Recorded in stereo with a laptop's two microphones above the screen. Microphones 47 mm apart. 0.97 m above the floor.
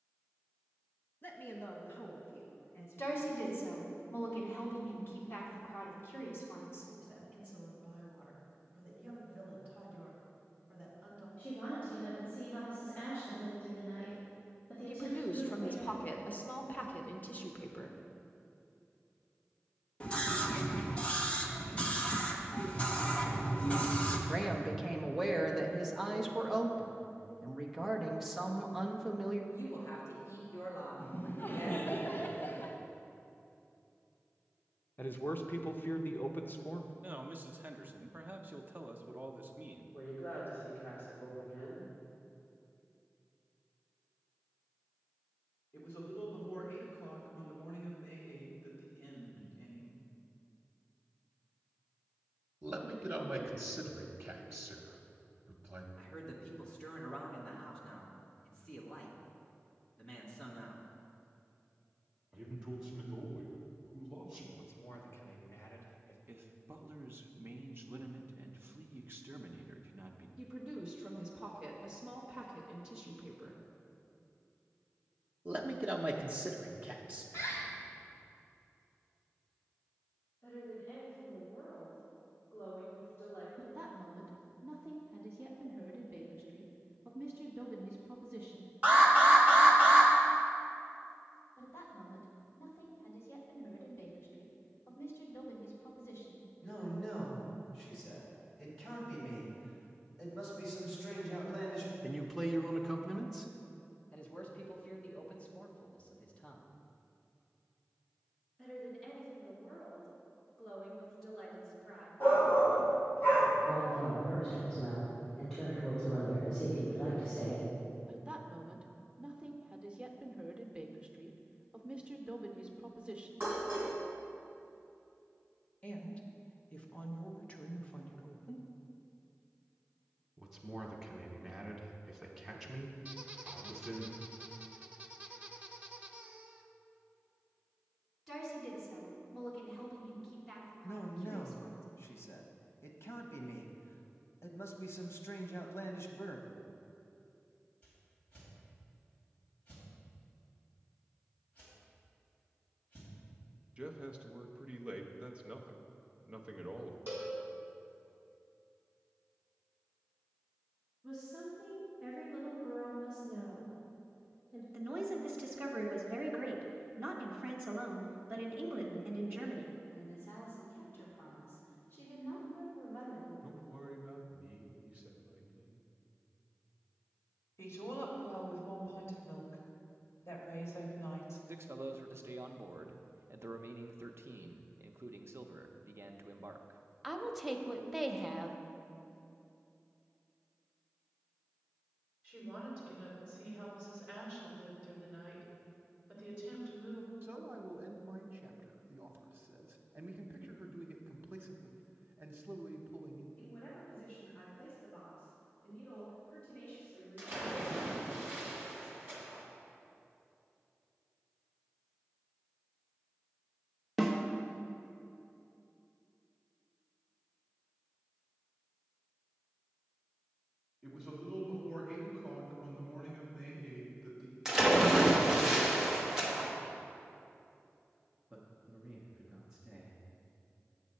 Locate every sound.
1.2 s a woman speaking: 40° left (ahead or behind), 1.0 m; by 4.0 s 70° left (ahead or behind), 2.5 m
3.0 s a woman speaking: 50° left (ahead or behind), 1.6 m
6.9 s a woman speaking: 30° right (ahead or behind), 2.5 m
11.4 s a woman speaking: 30° left (ahead or behind), 1.9 m
14.9 s a woman speaking: 35° left (ahead or behind), 0.7 m
20.0 s a scream: 25° left (ahead or behind), 0.8 m
24.3 s a woman speaking: 5° right (ahead or behind), 0.6 m
29.5 s a woman speaking: 75° left (ahead or behind), 2 m
31.0 s laughter: 45° left (ahead or behind), 0.8 m
35.0 s a man speaking: 45° left (ahead or behind), 0.5 m
37.0 s a man speaking: 40° right (ahead or behind), 0.5 m
39.9 s a woman speaking: 45° left (ahead or behind), 2.5 m
45.7 s a man speaking: 50° left (ahead or behind), 2.5 m
52.6 s a man speaking: 55° right (ahead or behind), 0.8 m
56.0 s a man speaking: 20° left (ahead or behind), 1.1 m
62.3 s a man speaking: 15° right (ahead or behind), 1.6 m
64.5 s a man speaking: 70° left (ahead or behind), 1.1 m
66.3 s a man speaking: 50° right (ahead or behind), 0.6 m
70.4 s a woman speaking: 15° right (ahead or behind), 0.8 m
75.5 s a man speaking: 30° right (ahead or behind), 0.6 m
77.3 s a bird: 75° left (ahead or behind), 1.4 m
80.4 s a woman speaking: 50° left (ahead or behind), 1.8 m
83.6 s a woman speaking: 55° right (ahead or behind), 1.3 m
88.8 s an alarm: 25° right (ahead or behind), 1.4 m
91.6 s a woman speaking: 65° left (ahead or behind), 1.8 m
96.6 s a man speaking: 5° left (ahead or behind), 2.5 m
102.0 s a man speaking: 5° right (ahead or behind), 0.6 m
104.1 s a man speaking: 25° left (ahead or behind), 0.9 m
108.6 s a woman speaking: 5° left (ahead or behind), 2.0 m
112.2 s a shout: 40° left (ahead or behind), 1.7 m
113.7 s a woman speaking: 5° left (ahead or behind), 2.5 m
118.1 s a woman speaking: 25° right (ahead or behind), 0.8 m
123.4 s dishes clattering: 35° right (ahead or behind), 2.5 m
125.8 s a woman speaking: 25° left (ahead or behind), 0.7 m
130.4 s a man speaking: centre (ahead or behind), 1.0 m
133.1 s a squeak: 30° right (ahead or behind), 0.7 m
138.3 s a woman speaking: 5° left (ahead or behind), 2.0 m
140.8 s a man speaking: 65° left (ahead or behind), 0.9 m
147.8 s a whoosh: 30° left (ahead or behind), 2.5 m
153.8 s a man speaking: 20° right (ahead or behind), 0.5 m
157.1 s a cowbell: 40° right (ahead or behind), 1.2 m
161.0 s a woman speaking: 15° right (ahead or behind), 1.2 m
164.7 s a woman speaking: 45° right (ahead or behind), 1.3 m
169.9 s a woman speaking: 40° left (ahead or behind), 3 m
173.4 s a man speaking: 30° right (ahead or behind), 1.1 m
177.6 s a woman speaking: 70° left (ahead or behind), 1.5 m
181.5 s a man speaking: 60° right (ahead or behind), 0.5 m
187.0 s a woman speaking: centre (ahead or behind), 0.7 m
192.2 s a woman speaking: 15° right (ahead or behind), 3 m
197.2 s a man speaking: 45° right (ahead or behind), 0.9 m
203.4 s a woman speaking: 30° left (ahead or behind), 1.9 m
207.2 s a splash: 40° right (ahead or behind), 2.0 m
214.0 s a snare drum: centre (ahead or behind), 0.7 m
220.8 s a man speaking: 10° right (ahead or behind), 1.9 m
224.4 s a splash: 10° right (ahead or behind), 0.9 m
228.3 s a man speaking: 15° right (ahead or behind), 0.8 m